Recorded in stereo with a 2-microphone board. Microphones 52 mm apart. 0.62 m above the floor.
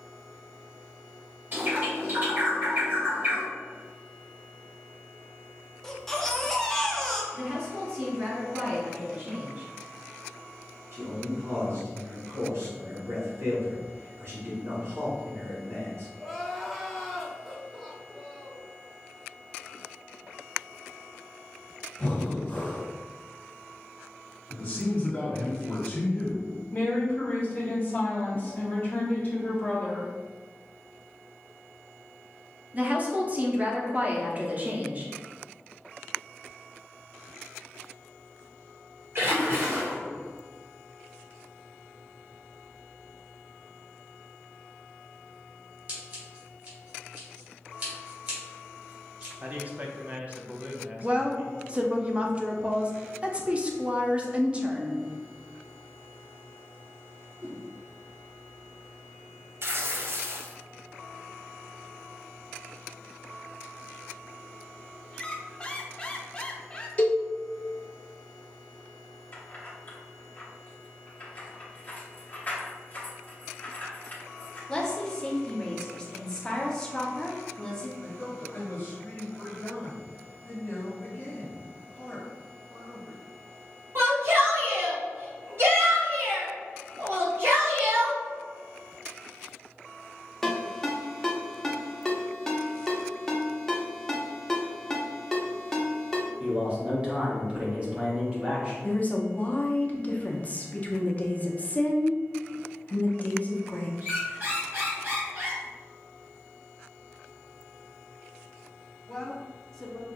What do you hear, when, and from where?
1.5 s a bird: 40° right (ahead or behind), 1.8 m
5.8 s a baby crying: 10° left (ahead or behind), 0.6 m
7.3 s a woman speaking: 35° right (ahead or behind), 1.5 m
10.9 s a man speaking: 55° right (ahead or behind), 1.8 m
16.2 s crying: centre (ahead or behind), 0.9 m
22.0 s breathing: 35° left (ahead or behind), 1.5 m
24.5 s a man speaking: 30° left (ahead or behind), 1.7 m
26.7 s a woman speaking: 35° left (ahead or behind), 1.4 m
32.7 s a woman speaking: 35° right (ahead or behind), 0.8 m
39.1 s a splash: 50° right (ahead or behind), 1.6 m
45.9 s scissors: 30° right (ahead or behind), 1.9 m
49.4 s a man speaking: 30° right (ahead or behind), 0.7 m
51.0 s a woman speaking: 25° right (ahead or behind), 0.5 m
57.4 s a whoosh: 60° right (ahead or behind), 1.0 m
59.6 s tearing paper: 55° right (ahead or behind), 0.6 m
65.1 s a squeak: 20° left (ahead or behind), 0.6 m
67.0 s a cowbell: 30° left (ahead or behind), 1.1 m
69.3 s keys jangling: 35° left (ahead or behind), 1.1 m
74.7 s a woman speaking: 15° left (ahead or behind), 0.9 m
78.0 s a man speaking: 40° left (ahead or behind), 1.6 m
84.0 s a shout: 55° right (ahead or behind), 1.9 m
90.4 s a ringtone: 5° left (ahead or behind), 0.8 m
96.4 s a man speaking: 25° right (ahead or behind), 1.1 m
98.8 s a woman speaking: 30° left (ahead or behind), 0.6 m
104.0 s a squeak: 40° right (ahead or behind), 1.9 m
109.1 s a woman speaking: 10° left (ahead or behind), 1.0 m